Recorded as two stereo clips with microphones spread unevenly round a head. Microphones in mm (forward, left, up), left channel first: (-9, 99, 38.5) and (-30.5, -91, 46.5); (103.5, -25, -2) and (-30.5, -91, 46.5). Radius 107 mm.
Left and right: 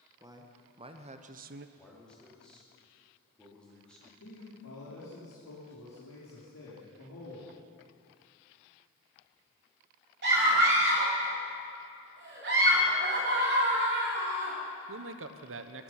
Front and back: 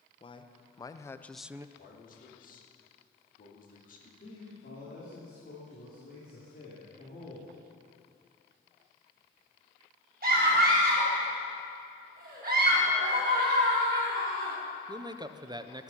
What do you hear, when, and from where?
0.2 s a man speaking: 25° right, 1.5 m; by 1.7 s 75° right, 0.5 m
1.8 s a man speaking: 5° right, 3 m
4.2 s a man speaking: 75° left, 3 m
10.2 s a scream: 130° right, 3 m
14.9 s a man speaking: 85° right, 0.9 m